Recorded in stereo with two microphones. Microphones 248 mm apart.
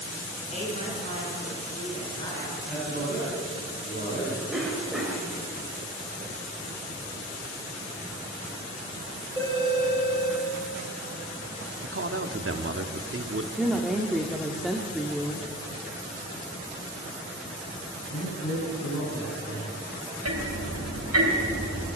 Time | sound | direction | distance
0.5 | a woman speaking | 25° left (ahead or behind) | 8.5 m
2.7 | a man speaking | 40° left (ahead or behind) | 7 m
4.5 | a cough | centre (ahead or behind) | 3.5 m
9.4 | a phone ringing | 10° left (ahead or behind) | 9.5 m
11.8 | a man speaking | 55° right (ahead or behind) | 1.1 m
13.6 | a woman speaking | centre (ahead or behind) | 1.3 m
18.1 | a man speaking | 80° left | 4.5 m
20.2 | ticking | 70° right (ahead or behind) | 4.5 m